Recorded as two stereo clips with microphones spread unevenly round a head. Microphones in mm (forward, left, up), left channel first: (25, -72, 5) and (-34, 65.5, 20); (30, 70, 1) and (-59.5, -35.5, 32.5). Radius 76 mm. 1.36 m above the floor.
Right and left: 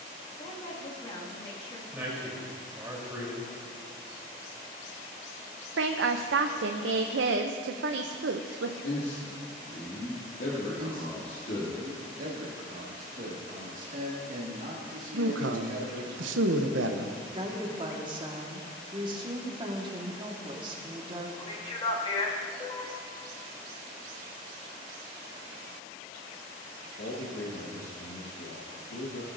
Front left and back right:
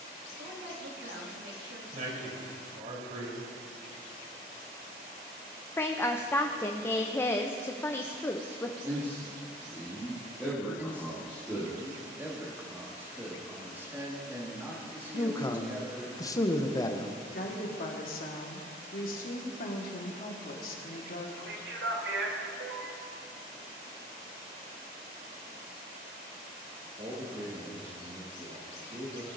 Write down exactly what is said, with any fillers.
Frank Arstotzin gave his to Funny Spoof with instantly every crop stood. Every crop stood on its head and knocked its heels together. Soon the better. Guided by the sound, we soon found him helpless in the dark. We need you up here. All the babies on the floor were just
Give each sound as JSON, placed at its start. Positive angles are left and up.
{"t": 0.4, "sound": "a woman speaking", "azimuth_deg": -125, "distance_m": 2.0}
{"t": 1.9, "sound": "a man speaking", "azimuth_deg": -170, "distance_m": 3.5}
{"t": 5.8, "sound": "a woman speaking", "azimuth_deg": 120, "distance_m": 0.5}
{"t": 8.8, "sound": "a man speaking", "azimuth_deg": -45, "distance_m": 2.5}
{"t": 10.8, "sound": "a man speaking", "azimuth_deg": 150, "distance_m": 1.7}
{"t": 15.1, "sound": "a man speaking", "azimuth_deg": 115, "distance_m": 0.7}
{"t": 17.3, "sound": "a woman speaking", "azimuth_deg": 50, "distance_m": 1.5}
{"t": 21.4, "sound": "a man speaking", "azimuth_deg": -125, "distance_m": 2.0}
{"t": 27.0, "sound": "a man speaking", "azimuth_deg": -75, "distance_m": 1.5}